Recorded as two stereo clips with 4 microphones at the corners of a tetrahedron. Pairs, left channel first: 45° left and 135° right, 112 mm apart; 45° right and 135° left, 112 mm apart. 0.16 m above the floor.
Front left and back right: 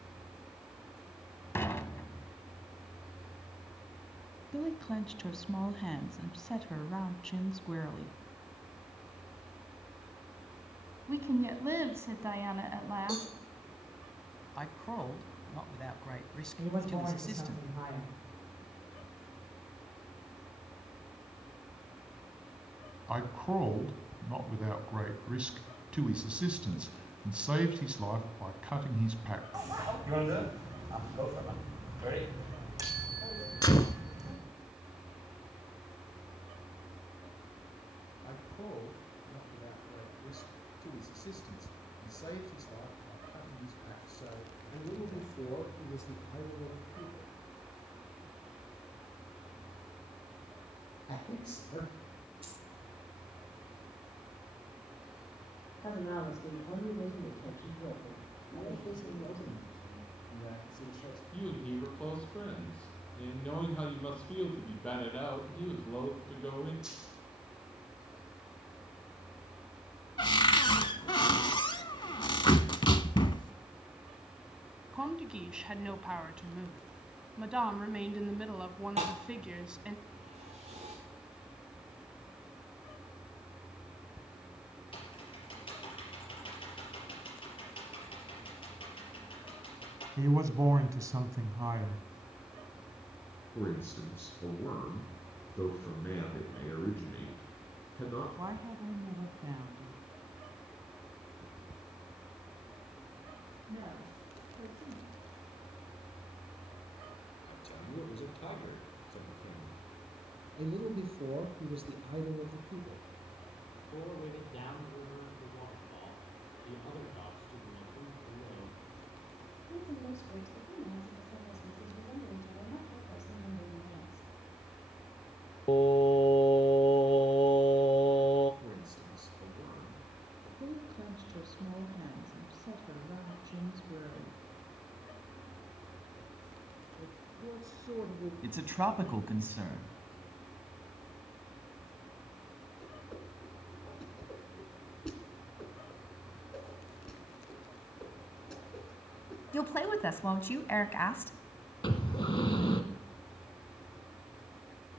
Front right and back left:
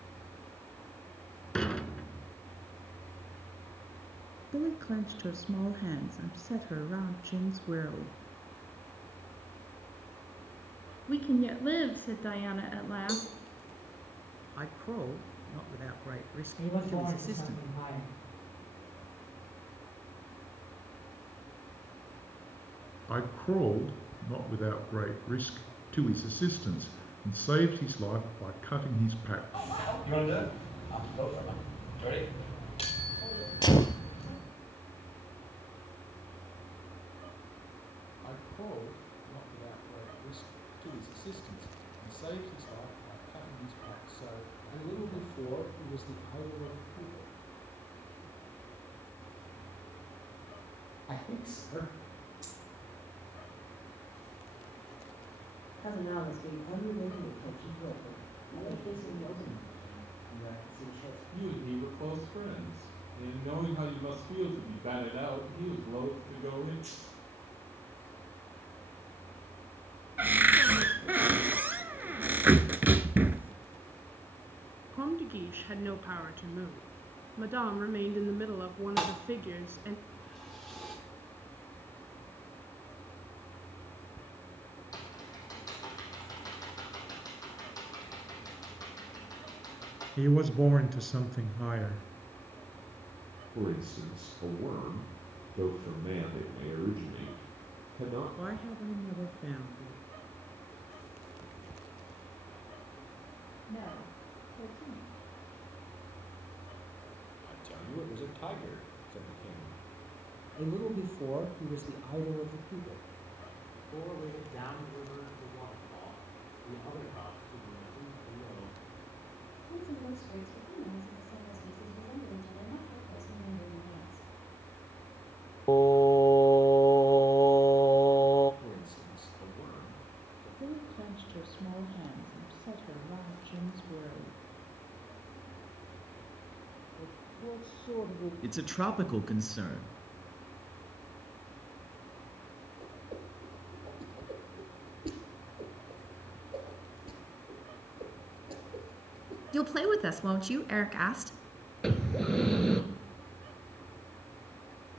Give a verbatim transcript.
Billy clenched her small hands and set her round chin squarely. "We can yet live," said Diana at last. I crawled, not without great risk, to his assistance. I crawled, not without great risk, to his assistance and saved his life by cutting his pack. You want to do it? I'll go for it, man. Ready? I crawled, not without great risk, to his assistance and saved his life by cutting his pack. So, a little before, he was the idol of the people. I think, sir. Cousin Alice gave unremitting attention to Edward, and a kiss in Rosamond. Congratulations. You and he were close friends, and knowing how you must feel to be batted out, he was loath to go in. Comte de Guiche had no power to move. Madame remained in the middle of one of the figures and he was born to something higher. For instance, a worm, though from man it may originate, cannot... Why have I never found it? No, fourteen. I tell you, it was a tiger, said the king. A little before, he was the idol of the people. Thor waded down the river to the waterfall. The other gods stood directly below. Twins in most great humans of the several species resemble each other much more closely than breeding males. For instance, a worm. Billy clenched her small hands and set her round chin squarely. What sort of a... It's a tropical concern. You'll play with us, won't you? Eric asked.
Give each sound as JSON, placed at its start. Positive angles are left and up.
{"t": 1.6, "sound": "dishes clattering", "azimuth_deg": 25, "distance_m": 0.7}
{"t": 4.5, "sound": "a woman speaking", "azimuth_deg": 125, "distance_m": 1.1}
{"t": 11.1, "sound": "a woman speaking", "azimuth_deg": -100, "distance_m": 1.5}
{"t": 13.1, "sound": "a cowbell", "azimuth_deg": -10, "distance_m": 6.0}
{"t": 14.6, "sound": "a man speaking", "azimuth_deg": 120, "distance_m": 1.1}
{"t": 16.6, "sound": "a man speaking", "azimuth_deg": -70, "distance_m": 7.5}
{"t": 23.1, "sound": "a man speaking", "azimuth_deg": -75, "distance_m": 1.7}
{"t": 29.5, "sound": "a bicycle bell", "azimuth_deg": -80, "distance_m": 7.5}
{"t": 33.6, "sound": "a gunshot", "azimuth_deg": -5, "distance_m": 0.9}
{"t": 38.2, "sound": "a man speaking", "azimuth_deg": -5, "distance_m": 4.0}
{"t": 44.7, "sound": "a man speaking", "azimuth_deg": -15, "distance_m": 5.5}
{"t": 51.1, "sound": "a man speaking", "azimuth_deg": 0, "distance_m": 4.0}
{"t": 52.4, "sound": "a dropped coin", "azimuth_deg": -170, "distance_m": 5.5}
{"t": 55.8, "sound": "a woman speaking", "azimuth_deg": -20, "distance_m": 7.0}
{"t": 58.5, "sound": "a man speaking", "azimuth_deg": -5, "distance_m": 7.5}
{"t": 61.3, "sound": "a man speaking", "azimuth_deg": 125, "distance_m": 5.0}
{"t": 66.8, "sound": "a dropped coin", "azimuth_deg": 140, "distance_m": 3.5}
{"t": 70.2, "sound": "a cupboard door", "azimuth_deg": 70, "distance_m": 0.5}
{"t": 74.9, "sound": "a woman speaking", "azimuth_deg": 155, "distance_m": 1.0}
{"t": 79.0, "sound": "a thud", "azimuth_deg": -135, "distance_m": 4.5}
{"t": 84.9, "sound": "typing on a keyboard", "azimuth_deg": 10, "distance_m": 4.5}
{"t": 90.2, "sound": "a man speaking", "azimuth_deg": -130, "distance_m": 1.3}
{"t": 93.5, "sound": "a man speaking", "azimuth_deg": 110, "distance_m": 3.0}
{"t": 98.4, "sound": "a woman speaking", "azimuth_deg": -140, "distance_m": 1.2}
{"t": 103.7, "sound": "a woman speaking", "azimuth_deg": -95, "distance_m": 3.0}
{"t": 107.4, "sound": "a man speaking", "azimuth_deg": 35, "distance_m": 3.5}
{"t": 110.6, "sound": "a man speaking", "azimuth_deg": -155, "distance_m": 2.5}
{"t": 113.9, "sound": "a man speaking", "azimuth_deg": 25, "distance_m": 5.5}
{"t": 119.7, "sound": "a woman speaking", "azimuth_deg": -20, "distance_m": 6.0}
{"t": 125.7, "sound": "singing", "azimuth_deg": 10, "distance_m": 0.6}
{"t": 128.6, "sound": "a man speaking", "azimuth_deg": -85, "distance_m": 3.5}
{"t": 130.6, "sound": "a woman speaking", "azimuth_deg": 175, "distance_m": 3.0}
{"t": 137.0, "sound": "a woman speaking", "azimuth_deg": -80, "distance_m": 2.5}
{"t": 138.4, "sound": "a man speaking", "azimuth_deg": -145, "distance_m": 1.2}
{"t": 142.8, "sound": "a whoosh", "azimuth_deg": 125, "distance_m": 2.5}
{"t": 149.5, "sound": "a woman speaking", "azimuth_deg": 55, "distance_m": 1.0}
{"t": 151.8, "sound": "breathing", "azimuth_deg": 40, "distance_m": 1.5}